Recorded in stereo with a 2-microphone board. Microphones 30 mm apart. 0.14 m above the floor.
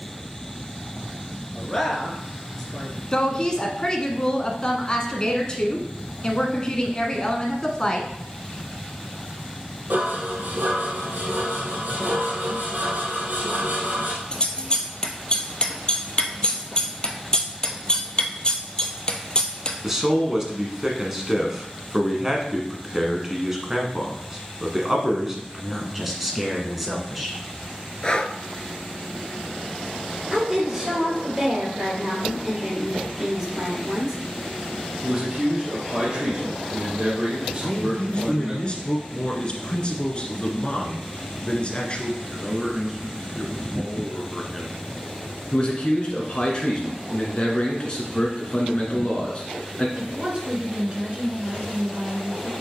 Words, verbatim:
So he's a pretty good rule of thumb astrogator too, and we're computing every element of the flight. The sole was to be thick and stiff, for we had to be prepared to use crampons, but the uppers... I'm not just scared and selfish. I did show off the bear for Malcolm entering Venus Planet once. He was accused of high treason and endeavoring to subvert... In this book more is principles of the mind than is actual color and more him. Who was accused of high treason in endeavoring to subvert the fundamental laws. And once we've been judging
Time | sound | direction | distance
1.5 | a man speaking | 10° left (ahead or behind) | 1.9 m
3.1 | a woman speaking | 25° left (ahead or behind) | 1.3 m
9.9 | dishes clattering | 75° right (ahead or behind) | 2.5 m
14.3 | scissors | 30° left (ahead or behind) | 1.0 m
19.8 | a man speaking | 15° right (ahead or behind) | 1.4 m
25.5 | a man speaking | 10° right (ahead or behind) | 1.8 m
28.0 | breathing | 30° left (ahead or behind) | 0.5 m
30.3 | a woman speaking | 15° right (ahead or behind) | 3.5 m
35.0 | a man speaking | 20° right (ahead or behind) | 3.5 m
37.6 | a man speaking | 30° left (ahead or behind) | 1.6 m
42.3 | a man speaking | centre (ahead or behind) | 1.7 m
45.5 | a man speaking | 30° left (ahead or behind) | 2.0 m
50.0 | a woman speaking | 35° right (ahead or behind) | 1.9 m